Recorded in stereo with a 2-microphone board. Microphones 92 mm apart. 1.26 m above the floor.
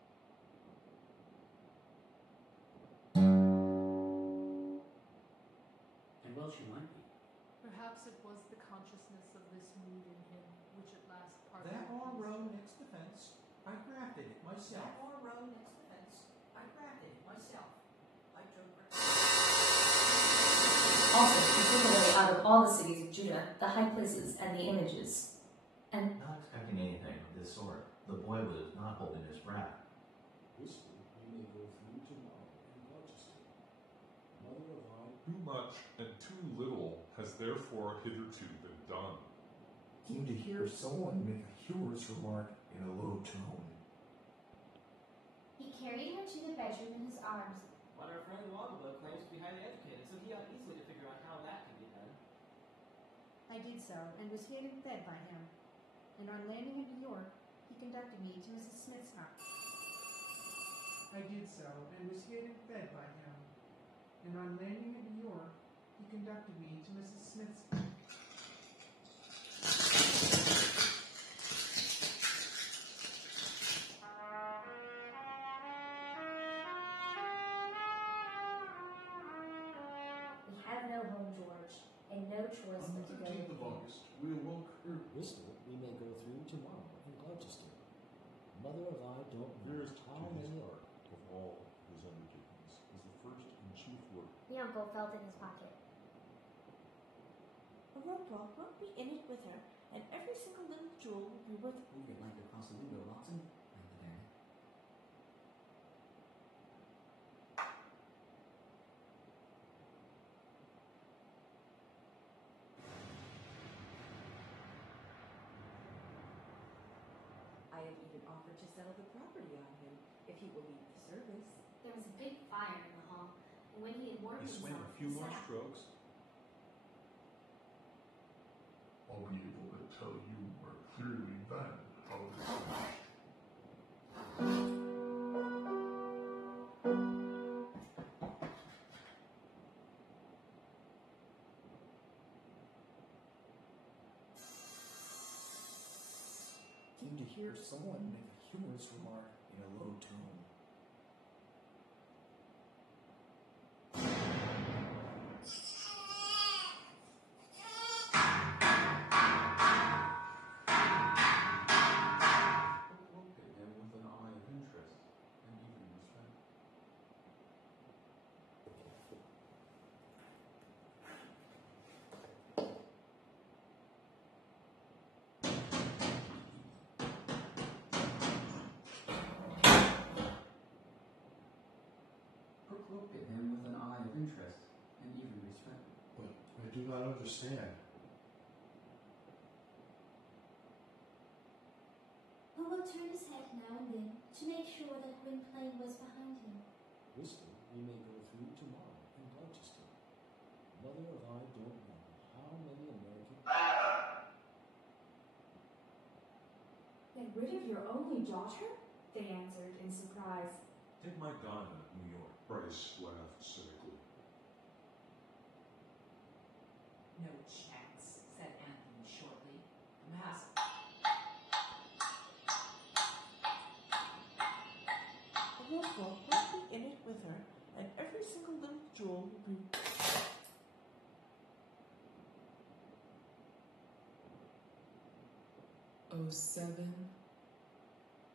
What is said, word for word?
And well she might be. Perhaps it was the consciousness of this mood in him which at last parted. That R row next defense, I grafted it myself. That R row next defense, I grafted it myself. I took Also, he took away out of all the cities of Judah the high places and the images. And not expecting anything of this sort, the boy was not holding his breath. This one I may go through tomorrow in Rochester. Mother of I. Too much and too little has therefore hitherto been done. Seemed to hear someone make a humorous remark in a low tone. He carried her to the bedroom in his arms. But our friend Wogglebug claims to be highly educated, so he ought easily to figure out how that can be done. I did so, and was fed and fed by him. And on landing in New York, he conducted me to Missus Smith's house. I did so, and was fed and fed by him. And on landing in New York, he conducted me to Missus Smith's house. Choice on the thirteenth of August, we awoke her. This one we may go through tomorrow in Gloucester. Mother of I don't know how many are of all his undertakings is the first and chief work. The uncle felt in his pocket. A roadblock won't be in it with her, and every single little jewel will be worth it. Move your light across the window, Watson. I have even offered to settle the property on him if he will leave the service. There was a big fire in the hall, and when he had warmed himself, he swam a few more strokes. I'll be able to tell you more clearly then how this finished. To hear someone make a humorous remark in a low tone. Looked at him with an eye of interest and even respect. Looked at him with an eye of interest and even respect. But I do not understand. Howell turned his head now and then to make sure that Gwynplaine was behind him. This one we may go through tomorrow in Rochester. Mother of I don't know how many American. Get rid of your only daughter? They answered in surprise. Take my diamond at New York. Bryce laughed cynically. No chance, said Anthony shortly. Mass. A roadblock won't be in it with her, and every single little jewel will be. Oh seven.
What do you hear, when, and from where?
3.1 s a guitar: 65° left (ahead or behind), 2 m
6.2 s a man speaking: 70° left (ahead or behind), 1.6 m
7.6 s a woman speaking: 15° left (ahead or behind), 0.6 m
11.6 s a man speaking: 40° right (ahead or behind), 0.6 m
14.7 s a man speaking: 75° left (ahead or behind), 1.8 m
18.9 s a drill: 45° left (ahead or behind), 2 m
21.1 s a woman speaking: 70° left (ahead or behind), 1.2 m
26.2 s a man speaking: 50° left (ahead or behind), 2 m
30.5 s a man speaking: 65° left (ahead or behind), 1.4 m
35.3 s a man speaking: 45° right (ahead or behind), 0.6 m
40.0 s a man speaking: 25° left (ahead or behind), 1.0 m
45.6 s a woman speaking: 80° left, 1.6 m
48.0 s a man speaking: 45° right (ahead or behind), 1.6 m
53.5 s a woman speaking: 45° left (ahead or behind), 0.5 m
59.4 s a phone ringing: 65° left (ahead or behind), 1.2 m
61.1 s a woman speaking: 25° left (ahead or behind), 0.9 m
67.7 s tape being pulled: 30° left (ahead or behind), 0.6 m
74.0 s a trumpet: 20° left (ahead or behind), 0.6 m
80.5 s a woman speaking: 45° left (ahead or behind), 2.5 m
82.8 s a man speaking: 35° left (ahead or behind), 1.3 m
85.1 s a man speaking: 75° left (ahead or behind), 0.5 m
89.6 s a man speaking: 70° left (ahead or behind), 0.5 m
94.5 s a woman speaking: 35° left (ahead or behind), 0.5 m
98.0 s a woman speaking: 70° right (ahead or behind), 0.6 m
101.9 s a man speaking: 55° left (ahead or behind), 0.8 m
107.6 s a clap: 40° left (ahead or behind), 0.8 m
112.8 s an explosion: 25° left (ahead or behind), 0.9 m
117.7 s a woman speaking: 10° right (ahead or behind), 0.5 m
121.8 s a woman speaking: 80° left, 1.8 m
124.4 s a man speaking: 15° left (ahead or behind), 0.6 m
129.1 s a man speaking: 45° left (ahead or behind), 2.5 m
132.1 s a zipper: 40° right (ahead or behind), 0.7 m
134.4 s a piano: 15° right (ahead or behind), 0.9 m
137.7 s running footsteps: 50° left (ahead or behind), 2 m; by 139.2 s 30° left (ahead or behind), 1.5 m
144.3 s sawing: 35° left (ahead or behind), 0.7 m
147.0 s a man speaking: 75° right (ahead or behind), 0.6 m
153.9 s an explosion: 65° left (ahead or behind), 2 m
155.4 s a baby crying: 55° left (ahead or behind), 1.6 m
158.1 s hammering: 20° right (ahead or behind), 0.8 m
162.9 s a man speaking: 40° right (ahead or behind), 1.5 m
168.7 s a zipper: 25° right (ahead or behind), 0.6 m
175.4 s a gunshot: 40° left (ahead or behind), 1.0 m
179.1 s a door slam: 75° right (ahead or behind), 0.9 m
182.7 s a man speaking: 60° left (ahead or behind), 2 m
186.2 s a man speaking: 45° right (ahead or behind), 1.2 m
192.6 s a woman speaking: 50° left (ahead or behind), 2 m
197.1 s a man speaking: 70° right (ahead or behind), 0.6 m
203.5 s an alarm: 50° left (ahead or behind), 0.9 m
207.2 s a woman speaking: 75° left (ahead or behind), 1.7 m
211.0 s a man speaking: 45° right (ahead or behind), 1.7 m
212.5 s a man speaking: 60° left (ahead or behind), 1.6 m
217.2 s a woman speaking: 55° left (ahead or behind), 2 m
220.6 s dripping: 5° left (ahead or behind), 1.3 m
225.6 s a woman speaking: 60° left (ahead or behind), 0.5 m
229.7 s a crack: 10° right (ahead or behind), 0.8 m
236.1 s a woman speaking: 85° right, 0.6 m